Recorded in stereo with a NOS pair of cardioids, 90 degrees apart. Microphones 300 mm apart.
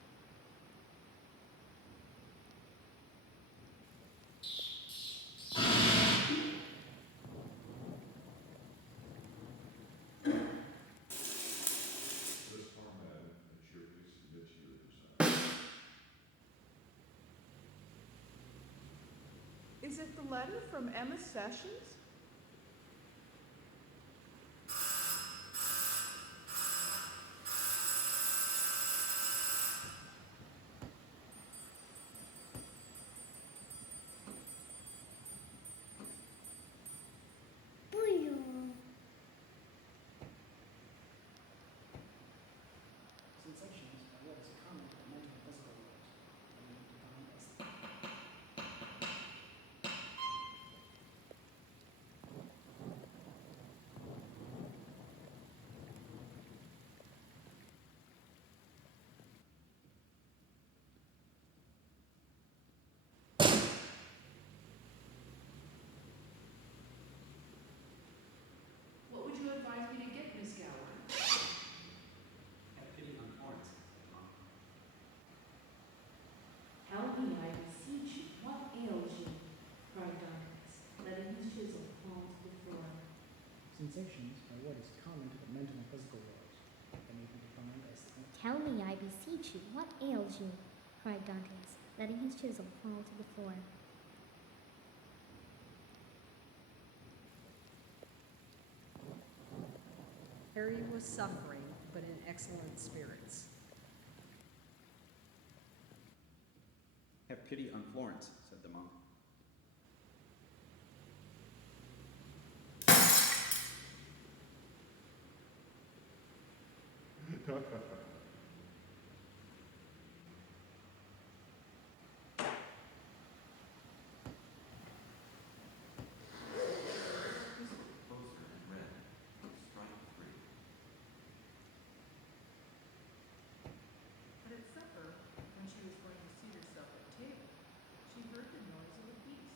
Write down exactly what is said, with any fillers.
Is it the letter from Emma Sessions? Sensations are what is common to the mental and physical world, and defined as What would you advise me to get, Miss Gallagher? Have pity on Florence, Mom. Tell me, I beseech you, what ails you? Cried Darkness, letting his chisel fall to the floor. Sensations are what is common to the mental and physical worlds, and may be defined as. Tell me, I beseech you, what ails you? Cried Dantes, letting his chisel fall to the floor. Harry was suffering, but in excellent spirits. Have pity on Florence, said the monk. But at supper, when she was going to seat herself at table, she heard the noise of a feast.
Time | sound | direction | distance
4.4 | an explosion | 15° left | 1.4 m
6.3 | hammering | 40° left | 1.4 m
11.1 | frying | 5° left | 1.5 m
12.4 | a man speaking | 55° left | 4.5 m
15.2 | a snare drum | 5° right | 1.0 m
19.8 | a woman speaking | 10° right | 0.8 m
24.7 | a doorbell | 30° right | 2.5 m
29.8 | tapping | 55° left | 5 m
31.3 | a bell | 10° right | 2.5 m
37.9 | a child speaking | 35° left | 0.5 m
43.4 | a man speaking | 20° right | 2.5 m
47.6 | tapping | 15° left | 4 m
50.2 | a violin | 60° right | 3 m
63.4 | a door slam | 15° right | 0.6 m
69.1 | a woman speaking | 35° right | 3 m
71.1 | a zipper | 55° right | 0.9 m
72.8 | a man speaking | 65° right | 3.5 m
76.9 | a woman speaking | 35° right | 2.5 m
83.7 | a man speaking | 40° right | 0.7 m
88.3 | a woman speaking | 35° right | 0.7 m
100.5 | a woman speaking | 50° right | 0.7 m
107.3 | a man speaking | 35° left | 0.9 m
112.8 | breaking glass | 40° left | 1.3 m
117.2 | laughter | 5° right | 0.8 m
122.4 | a gunshot | 60° left | 0.5 m
124.7 | a zipper | 45° left | 1.7 m
127.6 | a man speaking | 60° left | 2 m
134.4 | a woman speaking | 40° left | 1.7 m